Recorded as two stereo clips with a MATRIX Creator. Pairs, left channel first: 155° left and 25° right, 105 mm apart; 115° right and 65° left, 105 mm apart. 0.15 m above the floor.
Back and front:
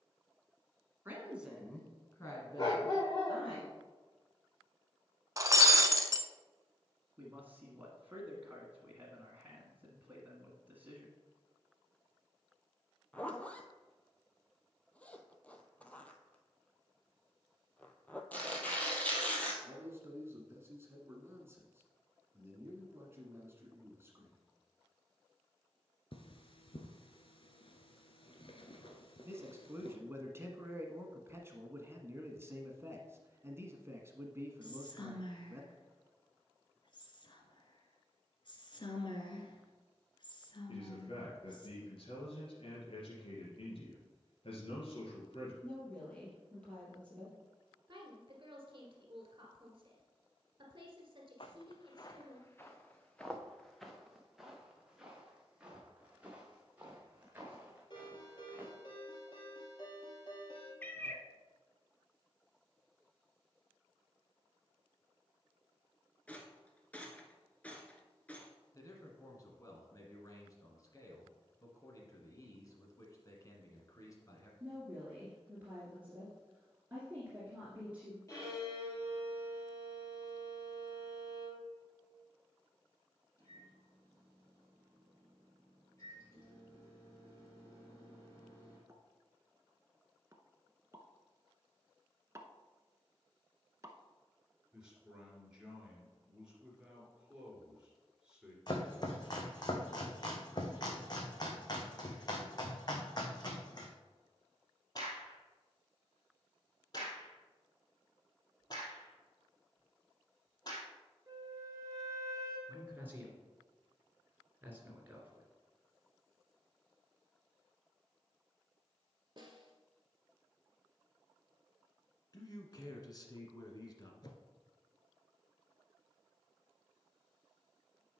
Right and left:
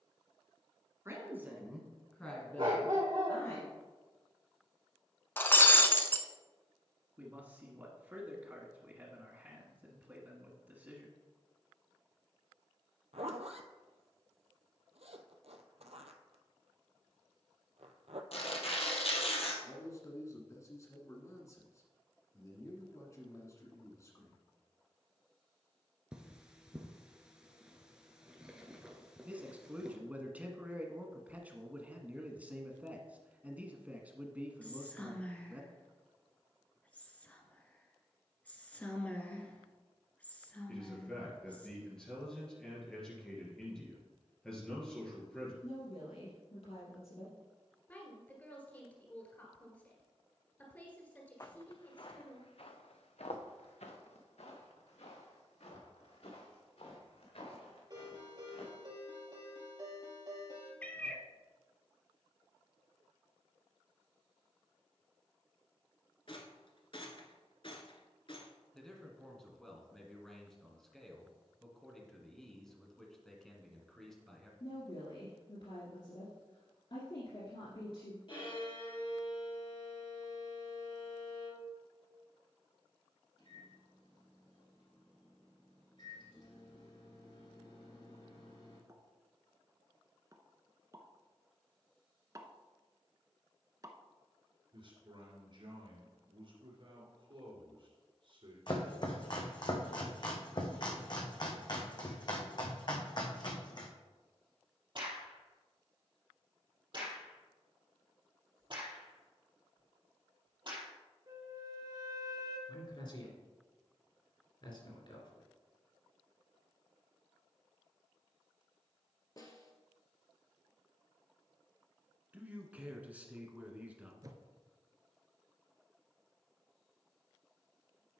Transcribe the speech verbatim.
"Crimson?" cried Billy. "I..." We must see what further cards we have in our hands and play them with decision. All the studies of Bessie's head were nonsense, and they nearly brought your master into the screen. This exclusion, whether temporary or perpetual, would have nearly the same effects, and these effects would be, for the most part, summer, summer, summer. It is a fact that the intelligent and educated Indian has no social prejudice. "No, really," replied Elizabeth. "Right, the girls came to the old cop homestead. A place of such exceeding external..." The different forms of wealth may be arranged on a scale according to the ease with which they can be increased by effort. "No, really," replied Elizabeth. "I think they cannot be too..." This brown giant was without clothes, save... "When could I see him?" asked Noah doubtfully. "Do you care to state where these documents..."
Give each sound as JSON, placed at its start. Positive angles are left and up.
{"t": 1.1, "sound": "a woman speaking", "azimuth_deg": 25, "distance_m": 1.7}
{"t": 2.6, "sound": "a dog barking", "azimuth_deg": 105, "distance_m": 3.0}
{"t": 5.4, "sound": "breaking glass", "azimuth_deg": -55, "distance_m": 0.6}
{"t": 7.2, "sound": "a man speaking", "azimuth_deg": 20, "distance_m": 1.6}
{"t": 13.1, "sound": "a zipper", "azimuth_deg": 80, "distance_m": 0.8}
{"t": 18.3, "sound": "tearing paper", "azimuth_deg": -130, "distance_m": 1.8}
{"t": 19.6, "sound": "a man speaking", "azimuth_deg": -75, "distance_m": 1.7}
{"t": 26.1, "sound": "cutlery clinking", "azimuth_deg": 150, "distance_m": 1.2}
{"t": 29.2, "sound": "a man speaking", "azimuth_deg": 5, "distance_m": 1.2}
{"t": 34.6, "sound": "whispering", "azimuth_deg": 175, "distance_m": 1.7}
{"t": 40.7, "sound": "a man speaking", "azimuth_deg": 165, "distance_m": 2.5}
{"t": 45.6, "sound": "a woman speaking", "azimuth_deg": -125, "distance_m": 4.0}
{"t": 47.9, "sound": "a woman speaking", "azimuth_deg": -50, "distance_m": 1.6}
{"t": 51.4, "sound": "footsteps", "azimuth_deg": -175, "distance_m": 0.9}
{"t": 57.9, "sound": "a ringtone", "azimuth_deg": 115, "distance_m": 2.5}
{"t": 60.8, "sound": "a cat meowing", "azimuth_deg": -165, "distance_m": 0.8}
{"t": 66.3, "sound": "a rattle", "azimuth_deg": -130, "distance_m": 1.1}
{"t": 68.7, "sound": "a man speaking", "azimuth_deg": 165, "distance_m": 1.9}
{"t": 74.6, "sound": "a woman speaking", "azimuth_deg": -95, "distance_m": 2.5}
{"t": 78.3, "sound": "a violin", "azimuth_deg": -145, "distance_m": 4.5}
{"t": 83.4, "sound": "a microwave", "azimuth_deg": -140, "distance_m": 4.0}
{"t": 88.9, "sound": "a pop", "azimuth_deg": 25, "distance_m": 0.9}
{"t": 94.7, "sound": "a man speaking", "azimuth_deg": 55, "distance_m": 3.0}
{"t": 98.7, "sound": "chopping", "azimuth_deg": -155, "distance_m": 1.6}
{"t": 105.0, "sound": "a crack", "azimuth_deg": 110, "distance_m": 3.0}
{"t": 111.3, "sound": "a flute", "azimuth_deg": 25, "distance_m": 1.5}
{"t": 112.7, "sound": "a man speaking", "azimuth_deg": -90, "distance_m": 2.5}
{"t": 119.4, "sound": "a snare drum", "azimuth_deg": -65, "distance_m": 1.5}
{"t": 122.3, "sound": "a man speaking", "azimuth_deg": 135, "distance_m": 1.5}
{"t": 124.2, "sound": "a whoosh", "azimuth_deg": 115, "distance_m": 0.8}